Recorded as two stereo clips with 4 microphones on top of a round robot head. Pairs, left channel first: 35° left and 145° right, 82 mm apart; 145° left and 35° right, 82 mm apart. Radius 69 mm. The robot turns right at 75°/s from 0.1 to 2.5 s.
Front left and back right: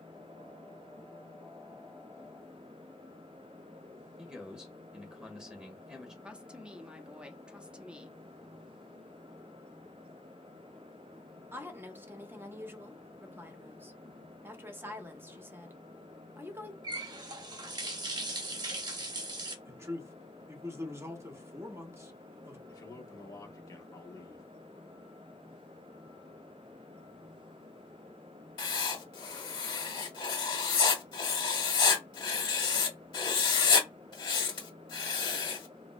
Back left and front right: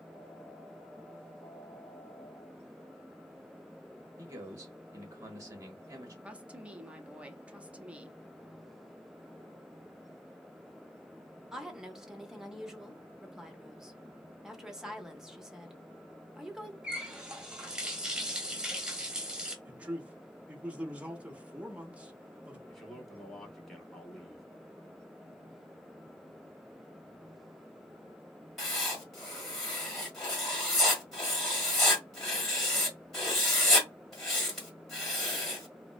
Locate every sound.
4.2 s a man speaking: 70° right, 1.0 m
6.2 s a woman speaking: 85° right, 0.8 m
11.5 s a woman speaking: 110° right, 1.0 m
16.8 s a running tap: 115° right, 0.8 m
19.6 s a man speaking: 105° right, 0.8 m
22.7 s a man speaking: 60° left, 1.3 m
28.6 s writing: 60° left, 1.5 m